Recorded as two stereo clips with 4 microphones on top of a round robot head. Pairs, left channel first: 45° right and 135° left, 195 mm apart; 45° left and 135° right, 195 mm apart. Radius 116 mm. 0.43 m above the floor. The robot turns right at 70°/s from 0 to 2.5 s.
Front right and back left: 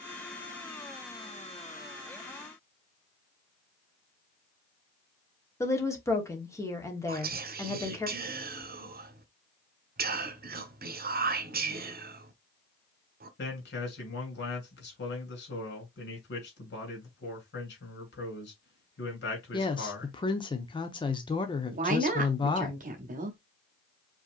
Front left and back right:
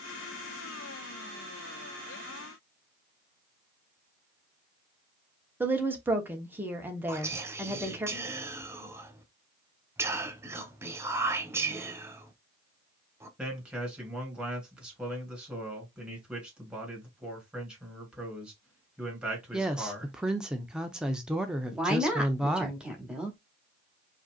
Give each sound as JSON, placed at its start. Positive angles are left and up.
{"t": 5.6, "sound": "a woman speaking", "azimuth_deg": -80, "distance_m": 1.4}
{"t": 7.1, "sound": "whispering", "azimuth_deg": 150, "distance_m": 1.3}
{"t": 13.4, "sound": "a man speaking", "azimuth_deg": -55, "distance_m": 2.5}
{"t": 19.5, "sound": "a woman speaking", "azimuth_deg": -55, "distance_m": 0.8}
{"t": 21.7, "sound": "a woman speaking", "azimuth_deg": 140, "distance_m": 1.0}